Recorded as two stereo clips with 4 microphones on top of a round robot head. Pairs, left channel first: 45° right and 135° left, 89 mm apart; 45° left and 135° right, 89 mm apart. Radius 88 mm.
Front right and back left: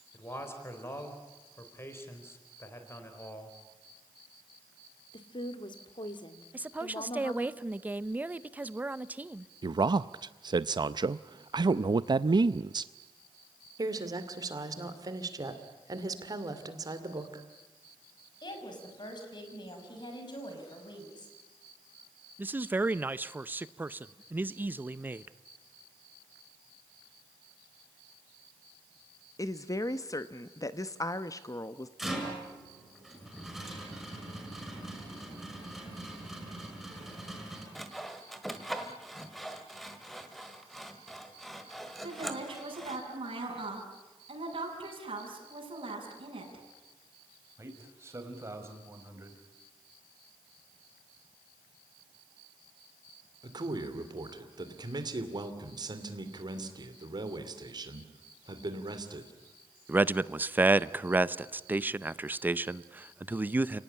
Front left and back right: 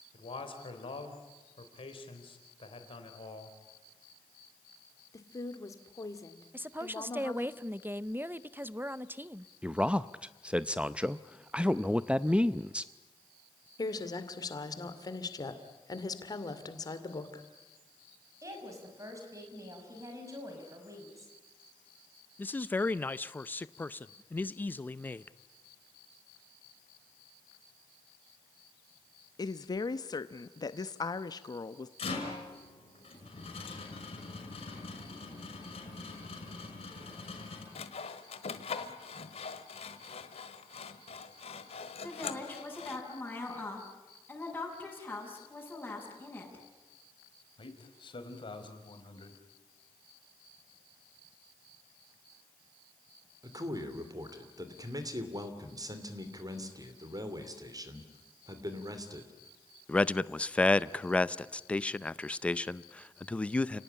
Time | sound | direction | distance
0.1 | a man speaking | 20° left | 4 m
5.1 | a woman speaking | 10° right | 1.9 m
6.5 | a woman speaking | 175° right | 0.8 m
9.6 | a man speaking | 150° left | 0.6 m
13.8 | a woman speaking | 90° left | 2.5 m
18.4 | a woman speaking | 80° right | 6 m
22.4 | a man speaking | 90° left | 0.6 m
29.4 | a woman speaking | 5° left | 0.8 m
32.0 | a rattle | 50° left | 6.5 m
37.8 | sawing | 45° left | 1.4 m
42.0 | a woman speaking | 115° left | 6 m
47.6 | a man speaking | 75° left | 4 m
53.4 | a man speaking | 175° left | 3 m
59.9 | a man speaking | 100° left | 0.7 m